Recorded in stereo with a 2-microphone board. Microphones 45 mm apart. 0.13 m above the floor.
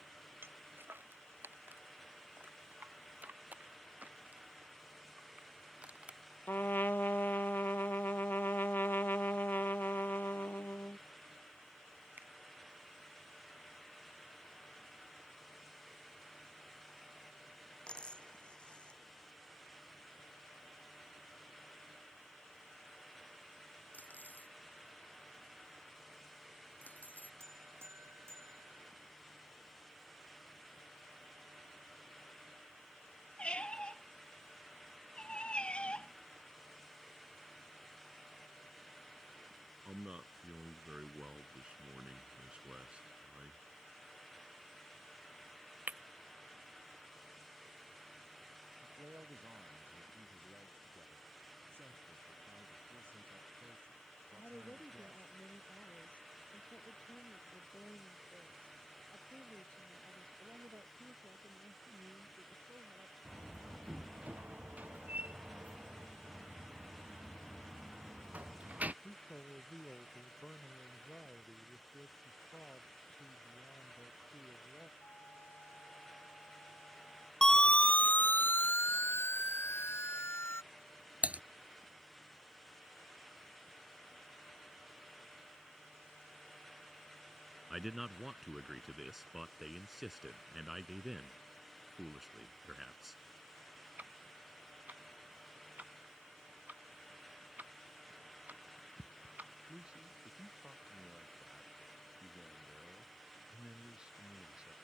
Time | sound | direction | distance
0.4 | footsteps | 55° right (ahead or behind) | ?
6.5 | a trumpet | 50° left (ahead or behind) | ?
12.2 | a finger snap | 45° right (ahead or behind) | ?
17.9 | a dropped coin | 25° left (ahead or behind) | ?
23.9 | cutlery clinking | 45° left (ahead or behind) | ?
27.4 | a buzzer | 70° right (ahead or behind) | ?
33.4 | a squeak | 25° left (ahead or behind) | ?
39.9 | a man speaking | 25° right (ahead or behind) | ?
45.9 | breaking glass | 40° right (ahead or behind) | ?
48.8 | a man speaking | 50° right (ahead or behind) | ?
54.3 | a woman speaking | 35° left (ahead or behind) | ?
60.4 | a man speaking | 80° right | ?
63.2 | a door slam | 35° right (ahead or behind) | ?
69.0 | a man speaking | 25° left (ahead or behind) | ?
75.0 | a flute | 70° left (ahead or behind) | ?
77.4 | a siren | 15° left (ahead or behind) | ?
81.2 | typing on a keyboard | 30° right (ahead or behind) | ?
87.7 | a man speaking | 5° right (ahead or behind) | ?
94.0 | ticking | 40° right (ahead or behind) | ?
99.7 | a man speaking | 20° right (ahead or behind) | ?